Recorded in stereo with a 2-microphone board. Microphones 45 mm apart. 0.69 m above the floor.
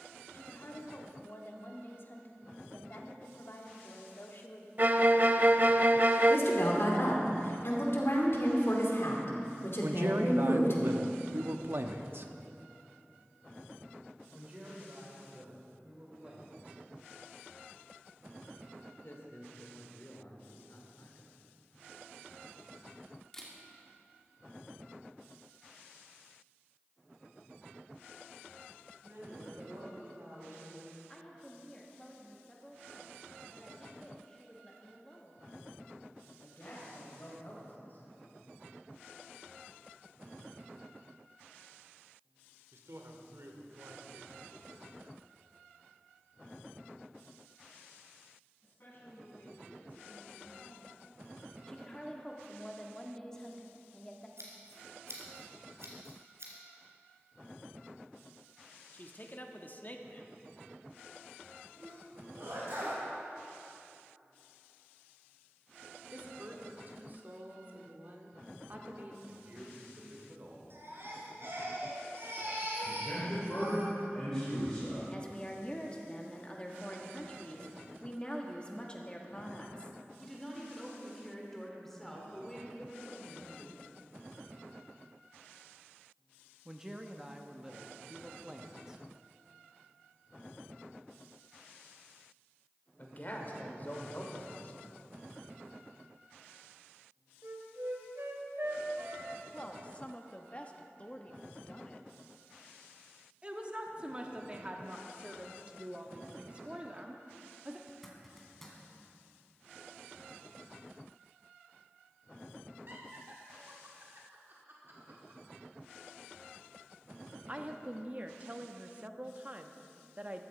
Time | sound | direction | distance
0.3 | a woman speaking | 55° left (ahead or behind) | 1.5 m
4.8 | a violin | 45° right (ahead or behind) | 0.5 m
6.3 | a woman speaking | 65° left (ahead or behind) | 2.5 m
9.8 | a man speaking | 55° right (ahead or behind) | 0.8 m
14.3 | a man speaking | 30° right (ahead or behind) | 3.5 m
19.0 | a man speaking | 60° left (ahead or behind) | 2 m
23.3 | a camera shutter | 10° left (ahead or behind) | 1.8 m
29.0 | a woman speaking | 80° right | 5.5 m
31.1 | a woman speaking | 15° left (ahead or behind) | 1.2 m
36.4 | a man speaking | 45° left (ahead or behind) | 3 m
42.7 | a man speaking | 70° right (ahead or behind) | 1.7 m
48.6 | a woman speaking | 45° left (ahead or behind) | 5 m
51.7 | a woman speaking | 15° left (ahead or behind) | 1.4 m
54.4 | scissors | 70° right (ahead or behind) | 3 m
58.9 | a man speaking | 40° left (ahead or behind) | 1.1 m
61.8 | a sneeze | 80° right | 3.5 m
66.1 | a woman speaking | 40° right (ahead or behind) | 1.8 m
69.2 | a man speaking | 35° right (ahead or behind) | 2.5 m
70.7 | a baby crying | 60° right (ahead or behind) | 3 m
72.8 | a man speaking | 15° left (ahead or behind) | 3 m
75.1 | a woman speaking | 25° left (ahead or behind) | 1.5 m
80.2 | a woman speaking | 5° left (ahead or behind) | 1.9 m
86.7 | a man speaking | 10° right (ahead or behind) | 0.8 m
93.0 | a man speaking | 40° left (ahead or behind) | 2.0 m
97.4 | a flute | 65° right (ahead or behind) | 2 m
99.5 | a woman speaking | 30° left (ahead or behind) | 0.9 m
103.4 | a woman speaking | 25° right (ahead or behind) | 0.9 m
107.9 | a zipper | 5° left (ahead or behind) | 2 m
112.9 | laughter | 50° right (ahead or behind) | 1.5 m
117.5 | a woman speaking | 30° right (ahead or behind) | 0.7 m